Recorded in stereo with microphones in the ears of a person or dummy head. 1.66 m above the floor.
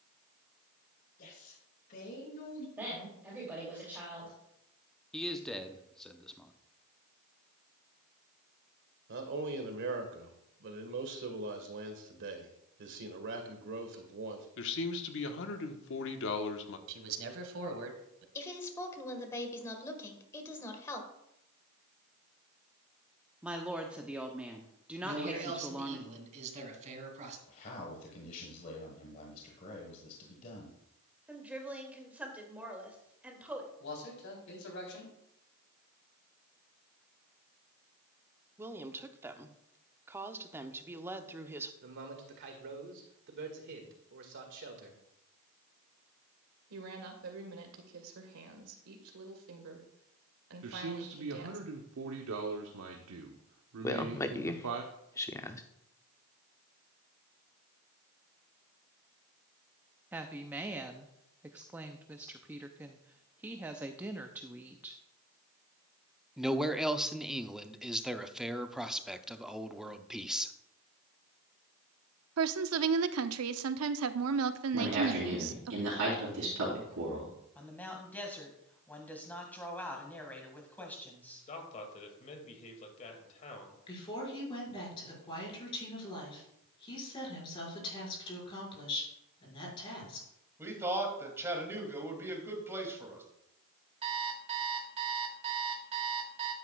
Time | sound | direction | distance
1.2 | a woman speaking | 45° left (ahead or behind) | 6.5 m
2.8 | a woman speaking | 10° right (ahead or behind) | 2.5 m
5.1 | a man speaking | 5° left (ahead or behind) | 0.8 m
9.1 | a man speaking | 60° right (ahead or behind) | 1.6 m
14.6 | a man speaking | 65° left (ahead or behind) | 1.3 m
16.9 | a man speaking | 70° right (ahead or behind) | 1.8 m
18.4 | a woman speaking | 15° left (ahead or behind) | 1.6 m
23.4 | a woman speaking | 10° right (ahead or behind) | 0.8 m
25.0 | a man speaking | 40° right (ahead or behind) | 2.5 m
27.5 | a man speaking | 40° left (ahead or behind) | 1.5 m
31.3 | a woman speaking | 10° right (ahead or behind) | 2.5 m
33.8 | a man speaking | 75° left (ahead or behind) | 3.5 m
38.6 | a woman speaking | 15° right (ahead or behind) | 0.8 m
41.8 | a man speaking | 60° right (ahead or behind) | 1.9 m
46.7 | a woman speaking | 75° right (ahead or behind) | 1.7 m
50.6 | a man speaking | 75° right (ahead or behind) | 1.0 m
53.8 | a man speaking | 20° left (ahead or behind) | 0.7 m
60.1 | a woman speaking | 5° right (ahead or behind) | 0.6 m
66.4 | a man speaking | 5° right (ahead or behind) | 0.6 m
72.4 | a woman speaking | 75° right (ahead or behind) | 0.7 m
74.7 | a man speaking | 70° right (ahead or behind) | 3.5 m
77.5 | a man speaking | 10° left (ahead or behind) | 2.0 m
81.5 | a man speaking | 40° left (ahead or behind) | 2.5 m
83.9 | a woman speaking | 25° left (ahead or behind) | 5.5 m
90.6 | a man speaking | 15° right (ahead or behind) | 2.5 m
94.0 | an alarm clock | 35° right (ahead or behind) | 1.3 m